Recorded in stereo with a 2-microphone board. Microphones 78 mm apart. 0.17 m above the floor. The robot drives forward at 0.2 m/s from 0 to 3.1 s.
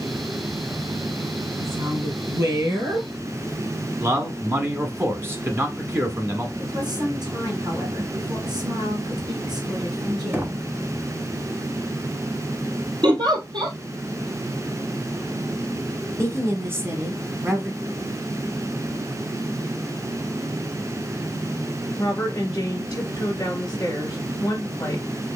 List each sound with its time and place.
1.6 s a woman speaking: 40° right (ahead or behind), 3 m; by 3.1 s 45° right (ahead or behind), 2.5 m
4.0 s a man speaking: 30° right (ahead or behind), 1.2 m
6.6 s a woman speaking: 60° right (ahead or behind), 3 m
10.3 s knocking: 30° right (ahead or behind), 0.9 m
13.0 s a giggle: 75° right (ahead or behind), 1.9 m
16.2 s a woman speaking: 35° right (ahead or behind), 1.4 m
22.0 s a woman speaking: 25° left (ahead or behind), 1.7 m